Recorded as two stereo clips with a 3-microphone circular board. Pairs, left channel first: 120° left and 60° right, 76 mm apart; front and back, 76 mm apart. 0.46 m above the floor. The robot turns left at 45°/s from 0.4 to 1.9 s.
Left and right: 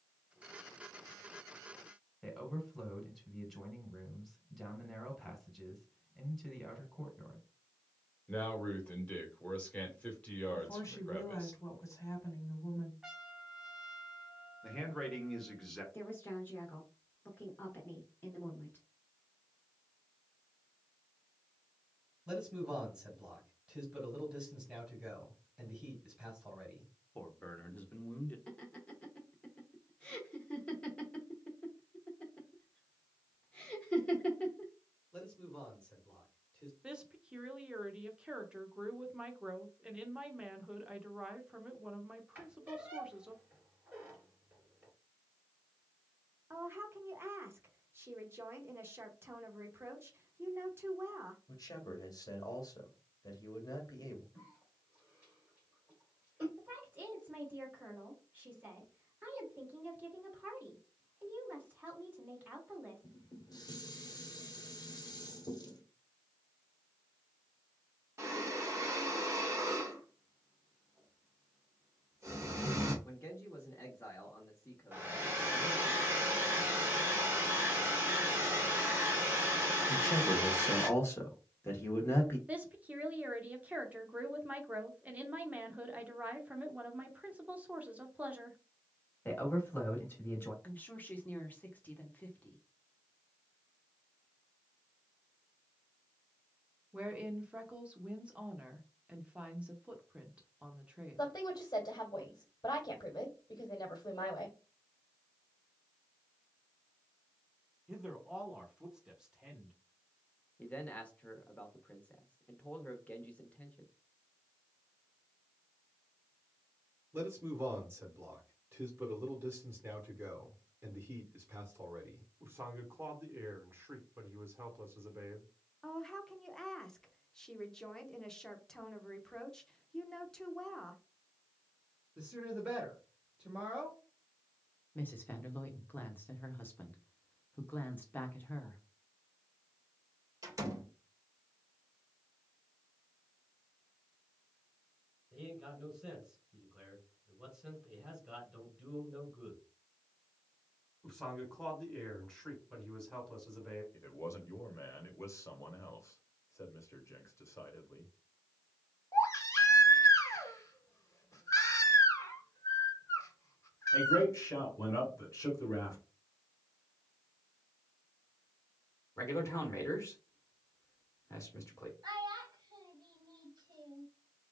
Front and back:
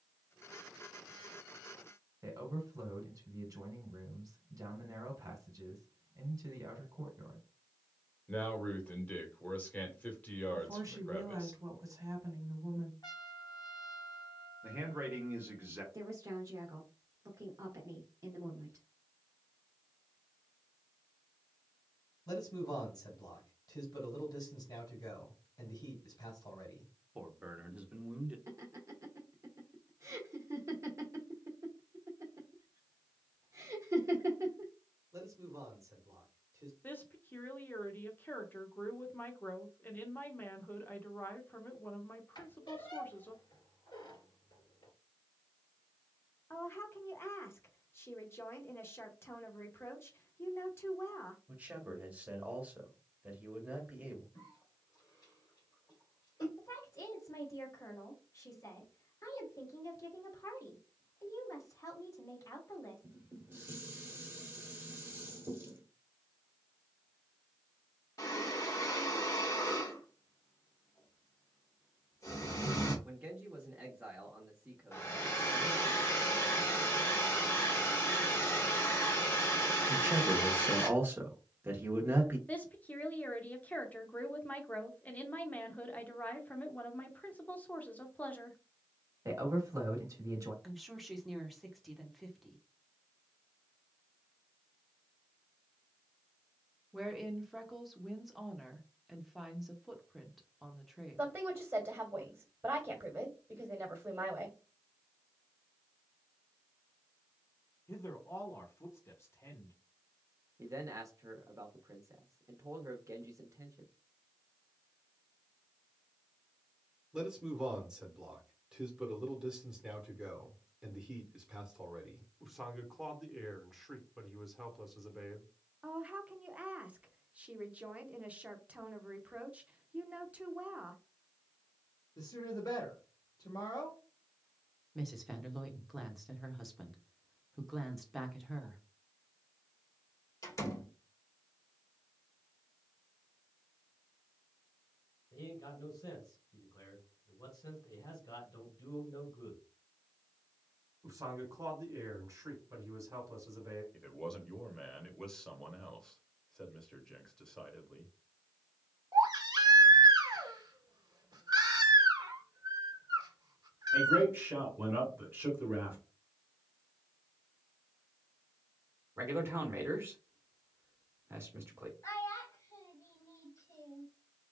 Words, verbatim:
It overflowed into the adjoining rooms, down the narrow passages, and into the outer courtyard. Now Ruth and Dick were a scant fifty yards Before from the crevice. Before she realized what was happening, the woman... The handwriting is exact. There was John Giacomo, looking up at me in the moonlight. Let us move on, said Block. Tis but a little distance now to go, and the heat is past already. Poor Bernard has been wounded. Let us move on, said Block. Tis... This peculiarity of character grew with my growth, and in my manhood I derived from it one of my principal sources of... Oh, how can you ask? She rejoined in a sharp tone of reproach. You know too well. But Shepard had said also that he would not be able... The fact is, my dear Colonel, she said, I am thinking of giving a party, and you must help me to make out the list. When Genji was in exile on the seacoast... Shepard had said also that he would not be... This peculiarity of character grew with my growth, and in my manhood I derived from it one of my principal sources of pleasure. They overflowed into the adjoining... I'm sure she's nearer sixty than fifty. Wherein Freckles wins honor and finds a footprint on the trail. Something which is said to have wings, but I can't prove it, because they never flew my way. Hither all our footsteps tend. He then asked her about the princess, and told her of Genji's intention. Let us move on, said Block. Tis but a little distance now to go, and the heat is past already. Usanga clawed the air and shrieked, but he was helpless as a babe. Oh, how can you ask? She rejoined in a sharp tone of reproach. You know too well. The sooner the better. Tomorrow? Missus van der Luyden glanced at her husband, who glanced back at her. They ain't got no sense, he declared, and what sense they has got don't do 'em no good. Usanga clawed the air and shrieked, but he was helpless as a babe. If it wasn't your man, it was someone else, said Mister Jenks decidedly. A great shout went up that shook the raft. Regular town raiders? Asked Mister Clayton. I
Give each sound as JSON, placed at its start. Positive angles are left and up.
{"t": 2.2, "sound": "a man speaking", "azimuth_deg": -150, "distance_m": 1.7}
{"t": 8.3, "sound": "a man speaking", "azimuth_deg": 60, "distance_m": 1.3}
{"t": 10.5, "sound": "a woman speaking", "azimuth_deg": 155, "distance_m": 1.6}
{"t": 13.0, "sound": "a trumpet", "azimuth_deg": 20, "distance_m": 1.2}
{"t": 14.6, "sound": "a man speaking", "azimuth_deg": -160, "distance_m": 1.0}
{"t": 15.9, "sound": "a woman speaking", "azimuth_deg": 170, "distance_m": 0.9}
{"t": 22.3, "sound": "a man speaking", "azimuth_deg": 15, "distance_m": 2.0}
{"t": 27.1, "sound": "a man speaking", "azimuth_deg": 140, "distance_m": 0.7}
{"t": 28.5, "sound": "laughter", "azimuth_deg": -175, "distance_m": 0.9}
{"t": 35.1, "sound": "a man speaking", "azimuth_deg": -170, "distance_m": 1.6}
{"t": 36.8, "sound": "a woman speaking", "azimuth_deg": 5, "distance_m": 0.8}
{"t": 42.4, "sound": "a squeak", "azimuth_deg": 5, "distance_m": 1.7}
{"t": 46.5, "sound": "a woman speaking", "azimuth_deg": -30, "distance_m": 0.9}
{"t": 51.5, "sound": "a man speaking", "azimuth_deg": 115, "distance_m": 1.3}
{"t": 54.3, "sound": "a cough", "azimuth_deg": 5, "distance_m": 2.0}
{"t": 56.6, "sound": "a woman speaking", "azimuth_deg": -5, "distance_m": 1.8}
{"t": 63.0, "sound": "dishes clattering", "azimuth_deg": 125, "distance_m": 1.4}
{"t": 68.2, "sound": "breathing", "azimuth_deg": -20, "distance_m": 1.6}
{"t": 73.0, "sound": "a man speaking", "azimuth_deg": 135, "distance_m": 1.2}
{"t": 74.9, "sound": "a hair dryer", "azimuth_deg": -20, "distance_m": 1.4}
{"t": 79.9, "sound": "a man speaking", "azimuth_deg": 145, "distance_m": 1.1}
{"t": 82.5, "sound": "a woman speaking", "azimuth_deg": -25, "distance_m": 0.9}
{"t": 89.2, "sound": "a man speaking", "azimuth_deg": 165, "distance_m": 1.6}
{"t": 90.6, "sound": "a woman speaking", "azimuth_deg": 90, "distance_m": 1.0}
{"t": 96.9, "sound": "a woman speaking", "azimuth_deg": -95, "distance_m": 0.7}
{"t": 101.2, "sound": "a woman speaking", "azimuth_deg": 130, "distance_m": 1.6}
{"t": 107.9, "sound": "a man speaking", "azimuth_deg": 20, "distance_m": 0.9}
{"t": 110.6, "sound": "a man speaking", "azimuth_deg": 180, "distance_m": 1.0}
{"t": 117.1, "sound": "a man speaking", "azimuth_deg": -105, "distance_m": 1.2}
{"t": 122.4, "sound": "a man speaking", "azimuth_deg": -95, "distance_m": 1.1}
{"t": 125.8, "sound": "a woman speaking", "azimuth_deg": 180, "distance_m": 0.7}
{"t": 132.2, "sound": "a woman speaking", "azimuth_deg": 10, "distance_m": 1.2}
{"t": 134.9, "sound": "a woman speaking", "azimuth_deg": 90, "distance_m": 0.8}
{"t": 140.4, "sound": "a door slam", "azimuth_deg": -30, "distance_m": 1.5}
{"t": 145.3, "sound": "a man speaking", "azimuth_deg": 20, "distance_m": 2.5}
{"t": 151.0, "sound": "a man speaking", "azimuth_deg": -165, "distance_m": 1.8}
{"t": 153.9, "sound": "a man speaking", "azimuth_deg": 80, "distance_m": 1.1}
{"t": 159.1, "sound": "a baby crying", "azimuth_deg": 160, "distance_m": 1.1}
{"t": 163.9, "sound": "a man speaking", "azimuth_deg": 140, "distance_m": 1.9}
{"t": 169.2, "sound": "a man speaking", "azimuth_deg": 140, "distance_m": 1.5}
{"t": 172.0, "sound": "a child speaking", "azimuth_deg": -45, "distance_m": 1.6}